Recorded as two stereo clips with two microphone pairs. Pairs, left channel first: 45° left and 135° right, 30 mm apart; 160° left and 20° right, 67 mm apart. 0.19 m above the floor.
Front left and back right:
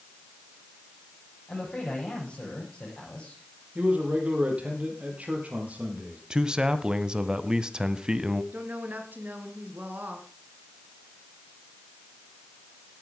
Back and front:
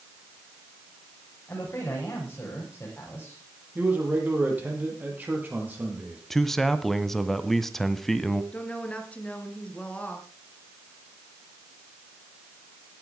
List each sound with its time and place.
1.5 s a man speaking: 105° left, 10 m
3.8 s a man speaking: 90° right, 5 m
6.3 s a man speaking: 135° right, 1.0 m
8.5 s a woman speaking: 135° right, 3 m